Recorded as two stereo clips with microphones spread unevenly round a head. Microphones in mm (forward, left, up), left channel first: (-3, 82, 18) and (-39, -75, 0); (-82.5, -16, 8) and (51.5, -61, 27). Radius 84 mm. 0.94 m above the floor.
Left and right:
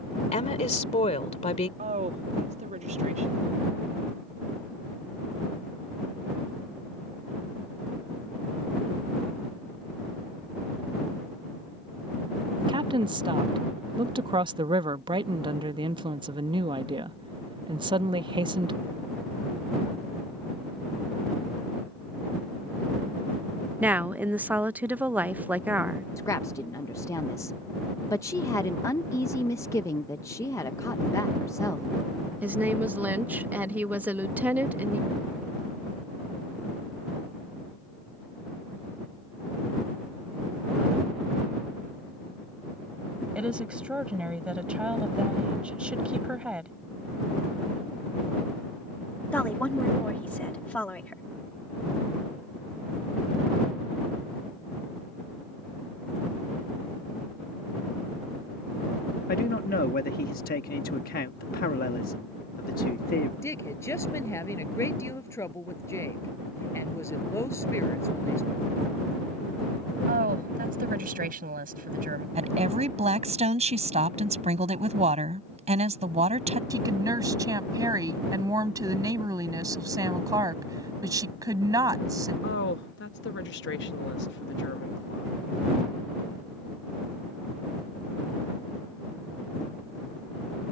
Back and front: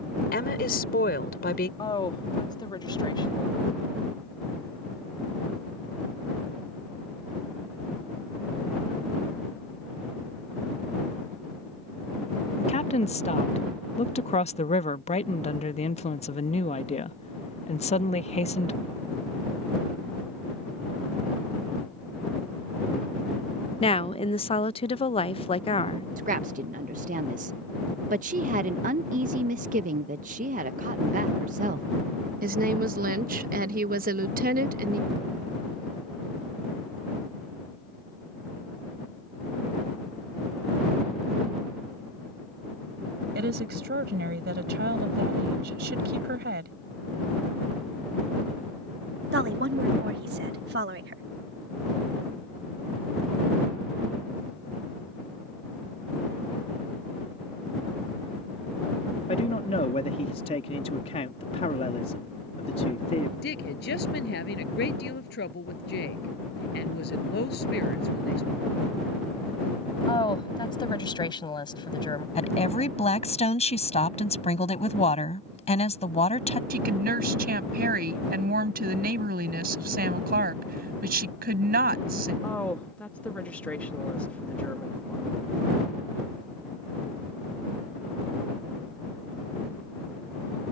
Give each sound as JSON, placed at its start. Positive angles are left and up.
{"t": 0.3, "sound": "a woman speaking", "azimuth_deg": 130}
{"t": 1.8, "sound": "a woman speaking", "azimuth_deg": -145}
{"t": 12.6, "sound": "a woman speaking", "azimuth_deg": -160}
{"t": 23.8, "sound": "a woman speaking", "azimuth_deg": -175}
{"t": 26.2, "sound": "a woman speaking", "azimuth_deg": 5}
{"t": 32.4, "sound": "a woman speaking", "azimuth_deg": -25}
{"t": 43.4, "sound": "a woman speaking", "azimuth_deg": -20}
{"t": 49.3, "sound": "a woman speaking", "azimuth_deg": -5}
{"t": 59.3, "sound": "a man speaking", "azimuth_deg": 110}
{"t": 63.4, "sound": "a woman speaking", "azimuth_deg": 150}
{"t": 70.1, "sound": "a woman speaking", "azimuth_deg": -140}
{"t": 72.3, "sound": "a woman speaking", "azimuth_deg": -155}
{"t": 76.7, "sound": "a woman speaking", "azimuth_deg": -30}
{"t": 82.4, "sound": "a woman speaking", "azimuth_deg": 85}